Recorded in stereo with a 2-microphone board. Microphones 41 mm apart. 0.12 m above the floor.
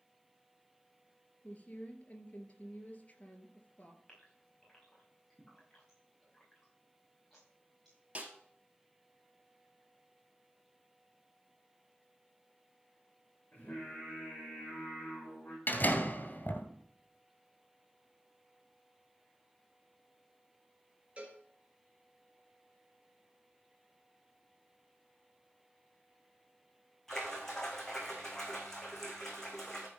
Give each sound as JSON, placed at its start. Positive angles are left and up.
{"t": 1.4, "sound": "a woman speaking", "side_deg": 35, "distance_m": 2.0}
{"t": 4.1, "sound": "a gasp", "side_deg": 10, "distance_m": 6.0}
{"t": 8.2, "sound": "a snare drum", "side_deg": -30, "distance_m": 2.5}
{"t": 13.5, "sound": "singing", "side_deg": 45, "distance_m": 6.5}
{"t": 15.7, "sound": "a door slam", "side_deg": 45, "distance_m": 1.7}
{"t": 21.2, "sound": "a cowbell", "side_deg": -30, "distance_m": 2.0}
{"t": 27.1, "sound": "a splash", "side_deg": 10, "distance_m": 2.5}